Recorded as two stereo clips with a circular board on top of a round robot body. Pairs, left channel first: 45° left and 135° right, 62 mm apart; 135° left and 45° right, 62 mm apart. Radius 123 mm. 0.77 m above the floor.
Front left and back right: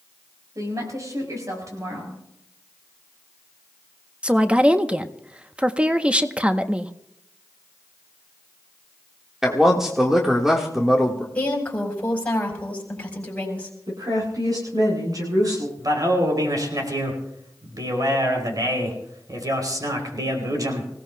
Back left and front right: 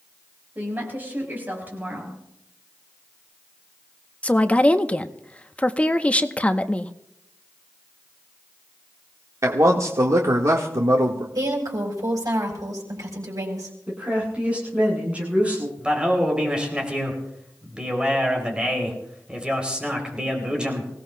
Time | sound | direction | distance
0.6 | a woman speaking | 105° right | 5 m
4.2 | a woman speaking | 175° left | 1.0 m
9.4 | a man speaking | 55° right | 1.7 m
11.3 | a woman speaking | 25° right | 5 m
13.9 | a woman speaking | 115° right | 9.5 m
15.8 | a man speaking | 120° right | 3.5 m